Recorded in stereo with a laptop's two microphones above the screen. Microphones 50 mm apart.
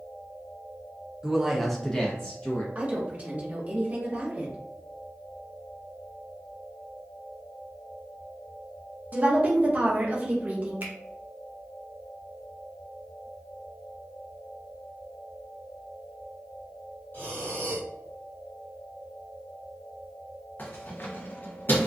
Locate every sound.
1.2 s a woman speaking: 10° right (ahead or behind), 0.6 m; by 2.6 s 30° left (ahead or behind), 0.8 m
2.8 s a woman speaking: 30° right (ahead or behind), 0.9 m
9.1 s a woman speaking: 30° right (ahead or behind), 0.6 m
10.8 s a finger snap: 50° right (ahead or behind), 0.5 m
17.1 s breathing: 45° left (ahead or behind), 1.5 m
20.6 s keys jangling: 40° left (ahead or behind), 0.6 m